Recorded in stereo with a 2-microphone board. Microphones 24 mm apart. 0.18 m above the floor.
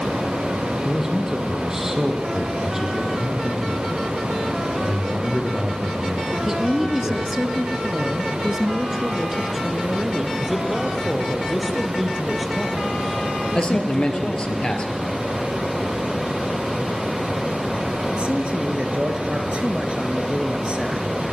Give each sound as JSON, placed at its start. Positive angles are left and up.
{"t": 0.8, "sound": "a man speaking", "side_deg": -15, "distance_m": 6.5}
{"t": 6.4, "sound": "a woman speaking", "side_deg": -15, "distance_m": 2.5}
{"t": 10.4, "sound": "a man speaking", "side_deg": -10, "distance_m": 6.0}
{"t": 13.5, "sound": "a man speaking", "side_deg": 45, "distance_m": 3.5}
{"t": 18.1, "sound": "a man speaking", "side_deg": -45, "distance_m": 3.5}